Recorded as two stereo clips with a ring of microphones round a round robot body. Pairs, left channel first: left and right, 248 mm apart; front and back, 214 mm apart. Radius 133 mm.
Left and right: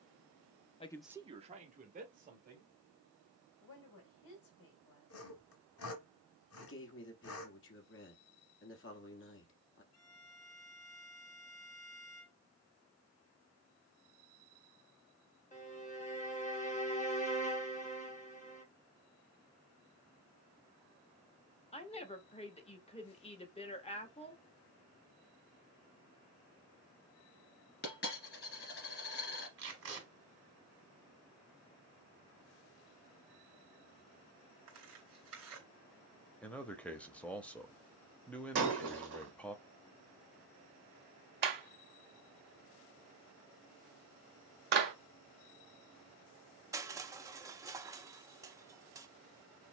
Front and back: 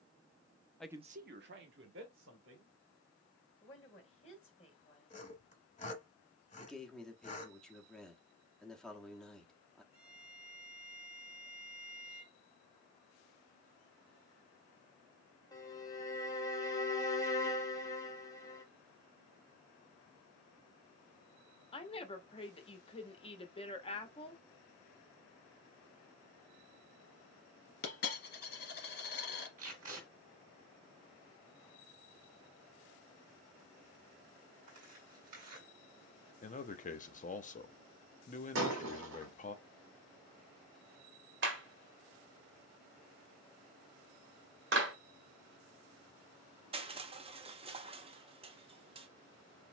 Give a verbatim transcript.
I can see you're trying to invent something. I wonder what his fate was. He gave me the paper which you have read, and the following night, I... I never prayed that you couldn't eat a bitter apple. In other cases also, new industries are made possible.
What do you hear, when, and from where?
0.8 s a man speaking: 80° left, 0.5 m; by 2.7 s 145° right, 3 m
3.6 s a woman speaking: 60° left, 2.5 m
5.1 s sawing: 55° left, 1.3 m
6.6 s a man speaking: 85° left, 1.2 m
9.9 s a violin: 60° left, 2 m
15.5 s a violin: 60° left, 1.3 m
21.7 s a woman speaking: 45° left, 0.9 m
27.8 s a dropped coin: 40° left, 1.7 m
29.6 s tape being pulled: 130° right, 3 m
34.7 s tearing paper: 120° right, 2.5 m
36.4 s a man speaking: 10° left, 0.8 m
38.5 s breaking glass: 135° right, 1.8 m
41.4 s a clap: 140° right, 1.7 m
46.7 s crushing: 155° right, 0.7 m